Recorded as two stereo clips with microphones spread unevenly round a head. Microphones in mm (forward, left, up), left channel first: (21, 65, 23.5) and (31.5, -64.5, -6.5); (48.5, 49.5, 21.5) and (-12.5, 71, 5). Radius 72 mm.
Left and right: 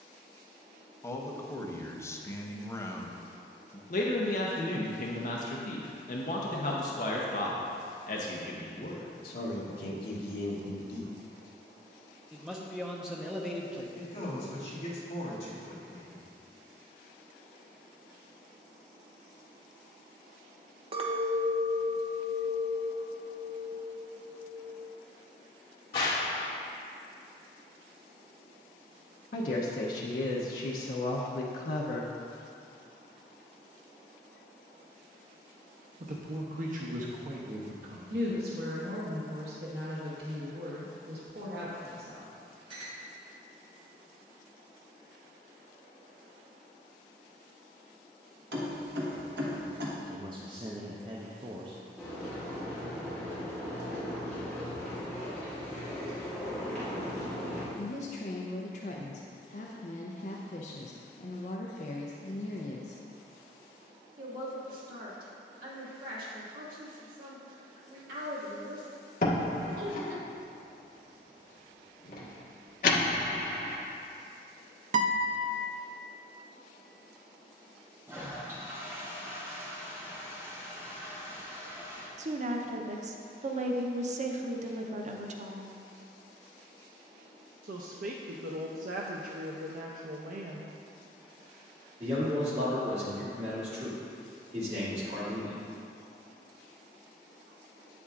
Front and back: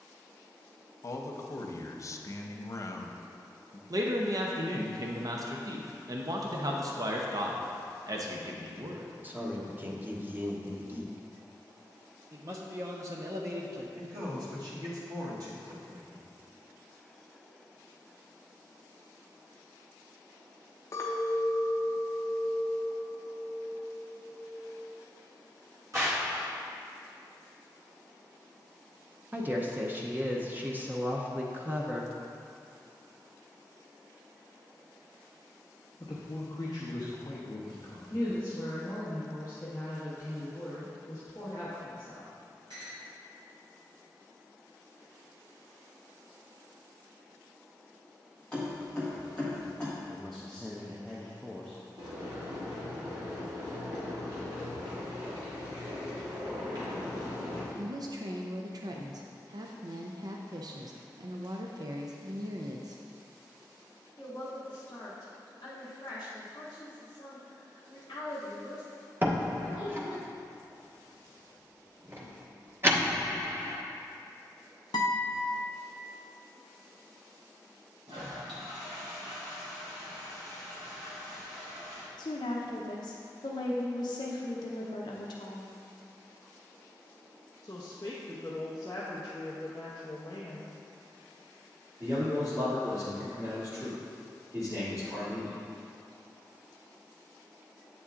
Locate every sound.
1.0 s a man speaking: 20° left, 0.8 m
3.9 s a man speaking: 140° left, 0.7 m
9.2 s a man speaking: 100° left, 1.2 m
12.3 s a man speaking: 165° right, 0.7 m
13.9 s a man speaking: 135° left, 2 m
20.9 s a clink: 35° right, 0.6 m
25.9 s a gunshot: 125° left, 1.6 m
29.3 s a woman speaking: 95° left, 0.7 m
36.0 s a man speaking: 80° right, 0.8 m
38.1 s a woman speaking: 90° right, 1.4 m
42.7 s a clink: 150° right, 1.2 m
48.5 s keys jangling: 100° right, 1.2 m
50.1 s a man speaking: 125° right, 0.5 m
52.0 s boiling: straight behind, 1.8 m
57.8 s a woman speaking: 135° left, 0.5 m
64.2 s a woman speaking: 80° right, 2 m
69.2 s a door slam: 100° left, 1.4 m
74.9 s a guitar: 70° right, 0.6 m
78.1 s a toilet flushing: 165° right, 0.9 m
82.2 s a woman speaking: 45° right, 0.7 m
87.6 s a woman speaking: 90° right, 0.6 m
92.0 s a man speaking: 135° right, 2.5 m